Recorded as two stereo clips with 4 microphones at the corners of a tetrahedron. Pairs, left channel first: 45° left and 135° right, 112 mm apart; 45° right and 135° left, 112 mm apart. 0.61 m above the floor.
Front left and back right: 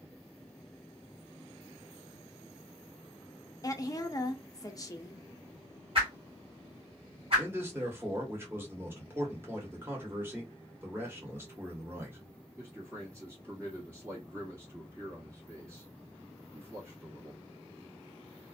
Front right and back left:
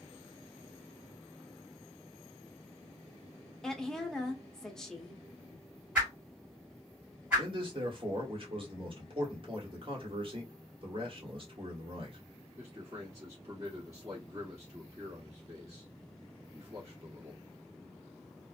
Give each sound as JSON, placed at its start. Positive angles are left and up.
{"t": 3.6, "sound": "a woman speaking", "azimuth_deg": 35, "distance_m": 0.6}
{"t": 6.0, "sound": "a whoosh", "azimuth_deg": -150, "distance_m": 1.9}
{"t": 7.4, "sound": "a man speaking", "azimuth_deg": 160, "distance_m": 1.1}
{"t": 12.6, "sound": "a man speaking", "azimuth_deg": 170, "distance_m": 1.1}